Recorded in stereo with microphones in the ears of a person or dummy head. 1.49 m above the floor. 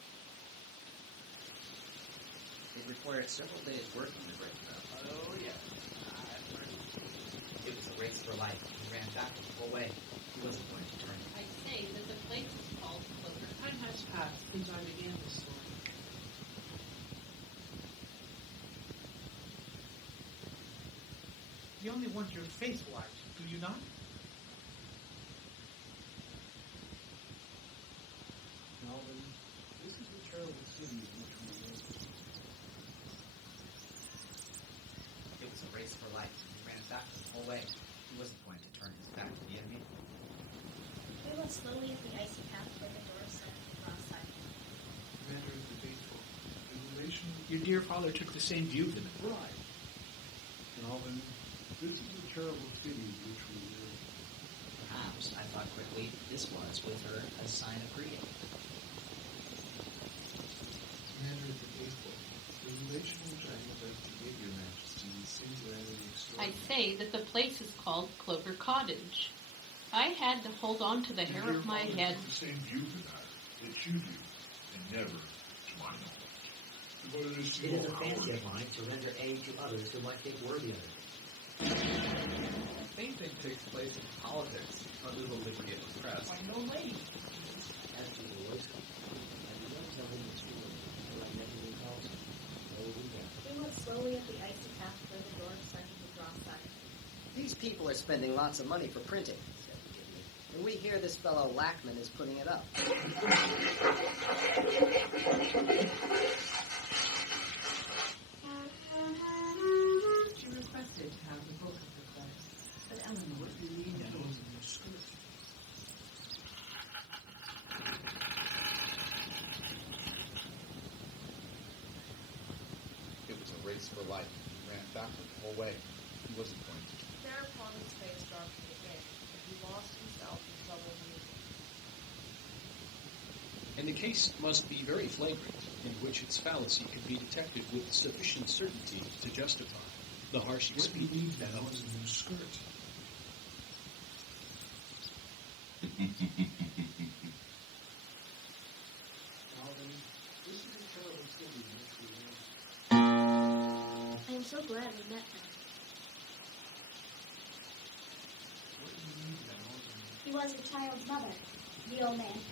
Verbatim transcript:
It required several days working to break it up. Oh, yeah. I've heard. It was a race for life. He ran backwards the whole way. He wasn't going to turn. I say that the place was called Clover. Time has passed since I began this story. You only want your face wiped, do you not? Melvin, this is a terrible city in which we live. It was a race for life. He ran backwards the whole way. He wasn't going to turn his back to the enemy. We went slowly up the icy path where the door set at the cross side. Commander of the faithful, in relation, your dear father took the same view than I. Right. Melvin, this is a terrible city in which we live. Perhaps, I thought quickly, this was, with her, a sign of greeting. Commander of the faithful, the relation which I have left to give your majesty is singularly extraordinary. I say that the place is called Clover Cottage. I had to hold on to the hair of my head. The same view than I, that you do, and never to my knowledge. But it is, it is a fancy of mine to render aid to others who might think worthy of it. The same thing takes place in politics under the liberty of the press. Why, no way. As to the voice, I do not tell him the truth, but I never recall him. We went slowly up the icy path where the door set to the cross side. These people are spending lots of money for printing, said the kidney. And we hear this fellow Lackman is putting it up. For life, he ran backward the whole way. He wasn't going to. Thereupon his face darkened again, and he lost himself in troubled musing. And the case must be very flagrant, in which its fallacy could be detected with sufficient certainty to justify the harsh expedient that was in your skirt. I'm so glad we met him. What do you mean by all of them? He was the child's mother, the old man.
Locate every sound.
2.8 s a man speaking: 35° right (ahead or behind), 0.5 m; by 4.8 s 80° right, 1.1 m
4.9 s a woman speaking: 10° left (ahead or behind), 1.2 m
7.7 s a man speaking: 45° left (ahead or behind), 1.8 m
11.3 s a woman speaking: 25° left (ahead or behind), 2.5 m
13.6 s a woman speaking: 40° right (ahead or behind), 1.4 m
15.8 s a finger snap: 35° right (ahead or behind), 0.6 m
21.8 s a man speaking: 5° left (ahead or behind), 1.2 m
28.8 s a man speaking: 35° left (ahead or behind), 3 m
35.4 s a man speaking: 70° left (ahead or behind), 1.1 m
41.2 s a woman speaking: 70° right (ahead or behind), 1.2 m
45.2 s a man speaking: 45° left (ahead or behind), 2 m
47.5 s a man speaking: 55° left (ahead or behind), 0.6 m
49.2 s a man speaking: 30° left (ahead or behind), 1.7 m
50.8 s a man speaking: 15° left (ahead or behind), 1.1 m
54.8 s a man speaking: 50° right (ahead or behind), 0.8 m
61.1 s a man speaking: 15° right (ahead or behind), 1.1 m
66.4 s a woman speaking: 5° right (ahead or behind), 0.9 m
71.2 s a man speaking: 50° left (ahead or behind), 2 m
77.6 s a man speaking: 40° right (ahead or behind), 1.3 m
81.6 s an explosion: 35° left (ahead or behind), 0.8 m
83.0 s a man speaking: 15° right (ahead or behind), 0.5 m
86.3 s a woman speaking: 70° right (ahead or behind), 1.4 m
87.9 s a man speaking: 45° right (ahead or behind), 0.7 m
93.4 s a woman speaking: centre (ahead or behind), 1.6 m
97.3 s a man speaking: 80° left, 0.5 m
102.7 s dishes clattering: 50° left (ahead or behind), 2.5 m
108.4 s a flute: 80° left, 1.2 m
110.3 s a woman speaking: 65° left (ahead or behind), 2 m
113.4 s a man speaking: 65° left (ahead or behind), 2.5 m
116.5 s a squeak: 5° right (ahead or behind), 1.9 m
123.3 s a man speaking: 5° left (ahead or behind), 0.6 m
127.1 s a woman speaking: 5° left (ahead or behind), 1.1 m
133.8 s a man speaking: 45° left (ahead or behind), 0.5 m
140.7 s a man speaking: 50° right (ahead or behind), 0.9 m
145.8 s laughter: 60° right (ahead or behind), 0.9 m
149.5 s a man speaking: 25° left (ahead or behind), 2.5 m
152.9 s a guitar: 5° right (ahead or behind), 0.9 m
154.3 s a woman speaking: 5° right (ahead or behind), 0.6 m
158.8 s a man speaking: 5° left (ahead or behind), 1.3 m
160.2 s a woman speaking: 40° left (ahead or behind), 1.9 m